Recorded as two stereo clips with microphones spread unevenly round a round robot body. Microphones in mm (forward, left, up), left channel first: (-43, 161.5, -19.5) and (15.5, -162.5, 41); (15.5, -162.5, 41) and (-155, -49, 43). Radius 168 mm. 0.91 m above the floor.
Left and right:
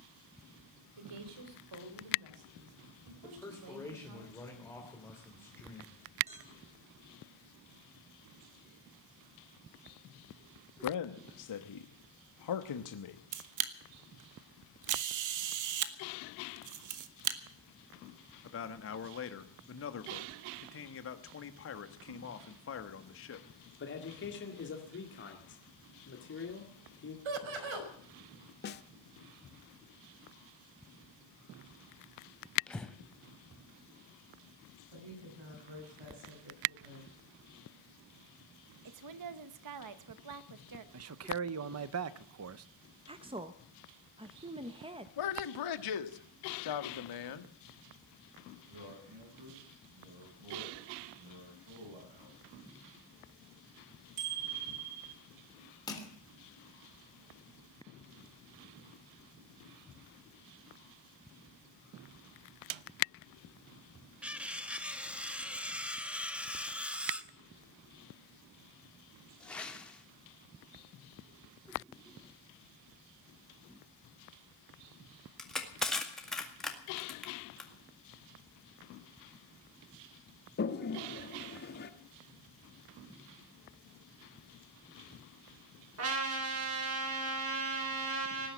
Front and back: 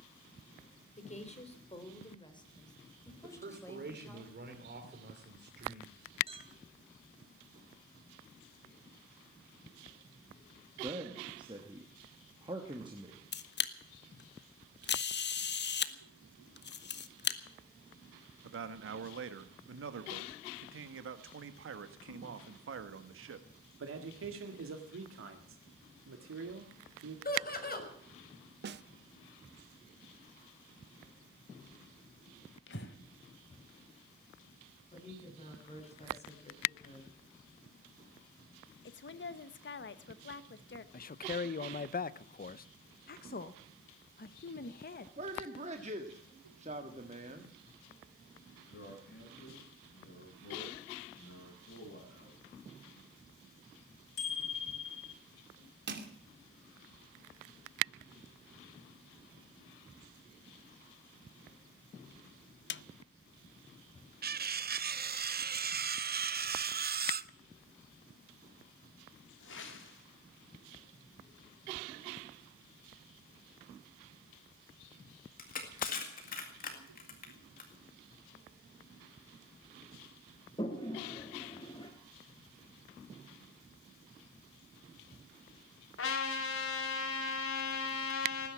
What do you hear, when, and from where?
1.0 s a woman speaking: 85° right, 3.5 m; by 4.2 s 115° right, 5 m
3.2 s a man speaking: straight behind, 3 m
6.3 s a clink: 150° right, 4 m
10.8 s a man speaking: 70° left, 1.0 m
13.3 s a camera shutter: 45° right, 1.2 m
18.4 s a man speaking: 145° left, 1.6 m
23.8 s a man speaking: 155° left, 2.0 m
27.2 s laughter: 75° right, 5.5 m
28.6 s a snare drum: 165° left, 0.7 m
32.7 s breathing: 5° left, 1.0 m
34.9 s a woman speaking: 90° right, 8 m
38.9 s a woman speaking: 45° right, 1.1 m
40.9 s a man speaking: 40° right, 0.7 m
43.1 s a woman speaking: straight ahead, 0.7 m
45.2 s a man speaking: 80° left, 1.4 m
48.7 s a man speaking: 65° right, 8.5 m
54.2 s a bicycle bell: 35° right, 4.5 m
55.9 s crushing: straight behind, 3 m
62.7 s a snare drum: 70° right, 0.5 m
64.2 s cutlery clinking: 165° right, 0.7 m
69.4 s a whoosh: 15° left, 1.5 m
75.4 s crushing: 15° left, 2.0 m
80.6 s a toilet flushing: 40° left, 1.2 m
86.0 s a trumpet: 30° right, 3 m